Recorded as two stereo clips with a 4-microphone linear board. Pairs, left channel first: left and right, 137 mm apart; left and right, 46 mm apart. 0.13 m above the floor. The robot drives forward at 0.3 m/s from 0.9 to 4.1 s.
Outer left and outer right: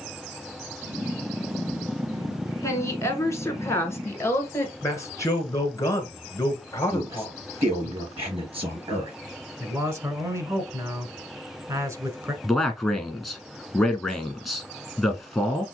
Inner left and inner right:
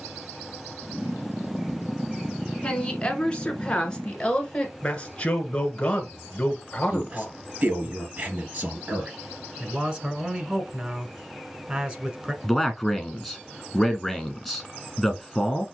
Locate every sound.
2.6 s a woman speaking: 20° left (ahead or behind), 1.2 m
4.8 s a man speaking: 20° left (ahead or behind), 1.4 m
6.9 s a woman speaking: 45° right (ahead or behind), 2.5 m
9.6 s a man speaking: 20° right (ahead or behind), 1.2 m
12.4 s a man speaking: centre (ahead or behind), 1.1 m